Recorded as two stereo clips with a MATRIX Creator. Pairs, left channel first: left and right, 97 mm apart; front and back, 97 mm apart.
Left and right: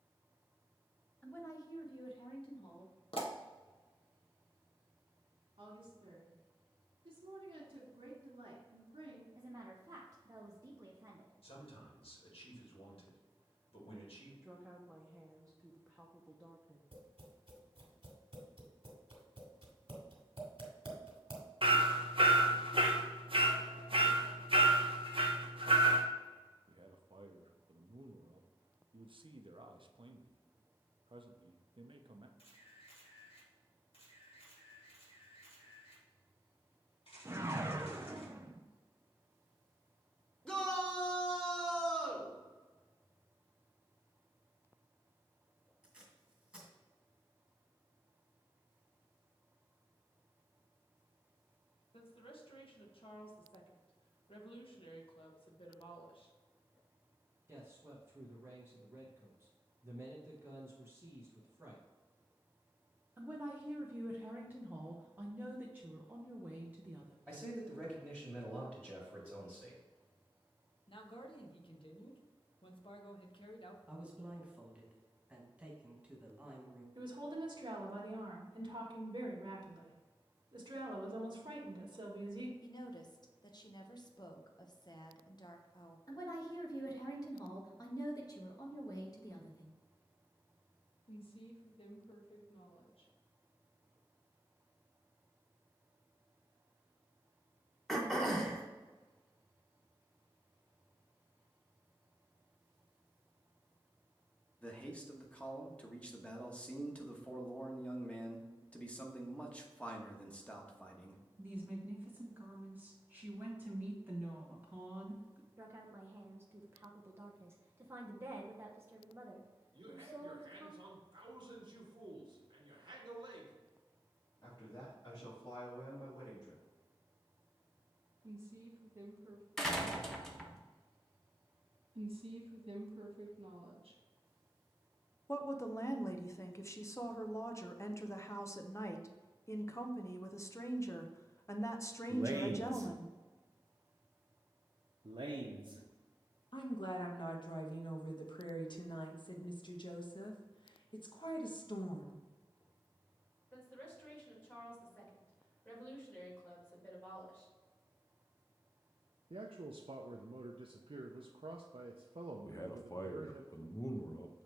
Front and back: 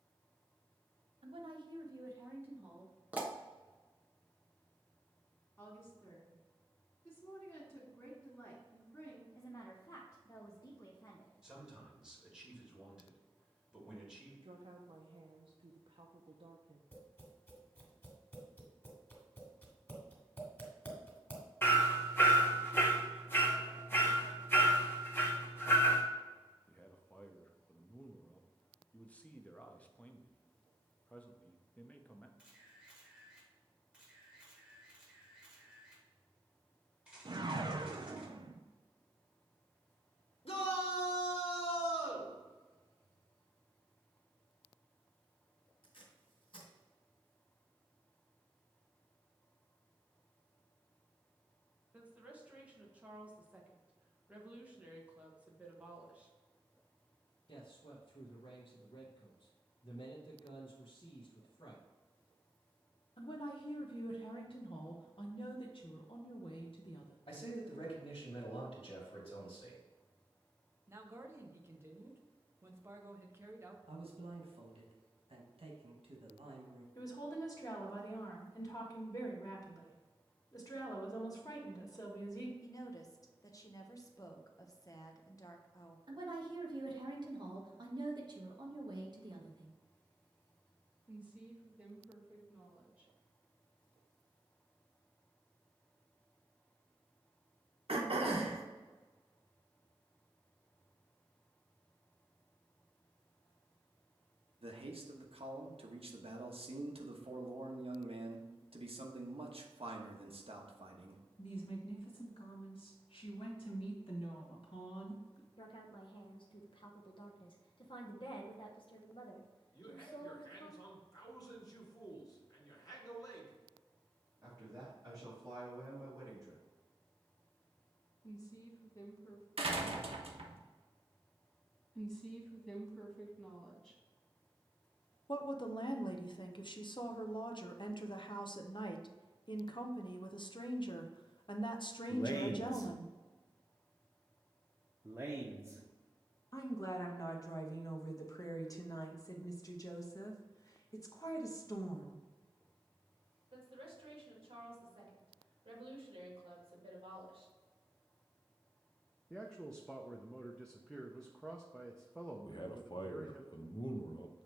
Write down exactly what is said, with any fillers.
And when I hear of you at Harrington Hall, August third. This morning I took great delight in praying. As a matter of fact, Belle was deeply offended. Sometimes a chief is wanted, but when a chief struck out my hands through the palpable darkness. We had a fire for the moon world. You would see their eyes plainly. Presently, they may come out. Since the restoration of Charles the Second, revolutionary clubs have been abolished. Death swept through the ranks of the redcoats. The men and the guns were seized with fright. And when I hear of you at Harrington Hall, I know that you are on your way to the other. I say that the recognition meant a lot to Jeff for its own sake. Now, Guardian, he continued, when Spargo had carried out... I was blindfolded and taken to the line room. He was holding Estrella by the arm and talking very rapidly. Estrella was almost frightened at Sylvia's eating. He noticed that she never spoke of sad and dark hour. And when I hear of you at Harrington Hall, I know that you are on your way to the other thing. Conceive with imperfect knowledge. The haste of the column to reach the battle seemed to the forlorn young man to be something much finer than stout fighting. These magnificent garments, she went to meet the gnome upon... Struck out my hands through the palpable darkness to find the bed without disturbing the mother. You had your hands on thousands, you fools, and you had no leg. After that, I shall fly away on my wedding trip. Conceive with imperfect... Conceive with imperfect knowledge. What would the landlady think if she saw her lodger enter the house at night in company with a stranger, and that stranger Lanes. a gentleman? Lanes. I'm glad I'm not driving over the prairie tonight, said Mister Joseph. It's quite a storm. Since the restoration of Charles the Second, revolutionary clubs have been abolished. The actual spot where the motor disappeared was crossed by its fellow. We had a fire for the moon world.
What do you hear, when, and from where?
1.2 s a woman speaking: 170° left, 0.8 m; by 2.9 s 105° left, 2.5 m
3.1 s a pop: 105° left, 1.1 m
5.6 s a woman speaking: 75° right, 1.7 m
9.3 s a woman speaking: 45° right, 0.7 m
11.4 s a man speaking: 100° left, 2 m
14.4 s a woman speaking: 175° right, 0.8 m
16.9 s tapping: 70° right, 2 m
21.6 s hammering: 65° right, 0.9 m
26.7 s a man speaking: 75° right, 0.7 m
32.4 s a camera shutter: 105° left, 2.5 m
37.2 s a whoosh: 145° right, 0.5 m
40.5 s a shout: 10° left, 2.0 m
45.8 s tape being pulled: 10° right, 2 m
51.9 s a woman speaking: 105° left, 1.4 m
57.5 s a man speaking: 25° right, 1.1 m
63.2 s a woman speaking: 20° right, 0.8 m
67.3 s a man speaking: 5° right, 2 m
70.9 s a man speaking: 115° left, 1.0 m
73.9 s a man speaking: 165° right, 1.3 m
77.0 s a woman speaking: 50° right, 1.6 m
82.6 s a woman speaking: 50° left, 1.0 m
86.1 s a woman speaking: 140° left, 1.4 m
91.1 s a woman speaking: 105° left, 1.5 m
97.9 s throat clearing: 175° left, 1.1 m
104.6 s a man speaking: 165° left, 1.1 m
111.4 s a woman speaking: 20° right, 1.8 m
115.6 s a woman speaking: 25° right, 0.8 m
119.7 s a man speaking: 50° right, 1.6 m
124.4 s a man speaking: 130° left, 2.5 m
128.2 s a woman speaking: 40° right, 0.8 m
129.6 s a door slam: 175° left, 1.0 m
131.9 s a woman speaking: 80° right, 1.5 m
135.3 s a woman speaking: 30° left, 0.7 m
142.1 s a man speaking: 40° right, 0.9 m
145.0 s a man speaking: 110° right, 0.8 m
146.5 s a woman speaking: 55° left, 1.0 m
153.5 s a woman speaking: 160° left, 2 m
159.3 s a man speaking: 85° right, 0.5 m
162.4 s a man speaking: 35° left, 0.7 m